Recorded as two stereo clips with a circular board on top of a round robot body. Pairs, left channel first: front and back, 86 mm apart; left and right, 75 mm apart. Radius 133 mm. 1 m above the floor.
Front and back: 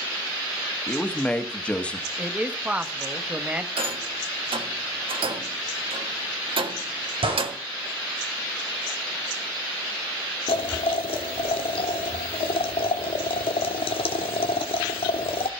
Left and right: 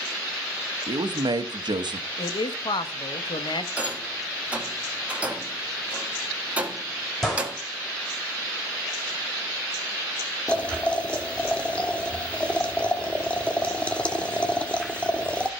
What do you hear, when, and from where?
0.9 s a man speaking: 75° right, 1.4 m
2.2 s a man speaking: 105° left, 1.3 m
3.8 s a rattle: 165° right, 1.6 m
7.2 s a gunshot: straight behind, 5.5 m
10.5 s boiling: 15° left, 1.1 m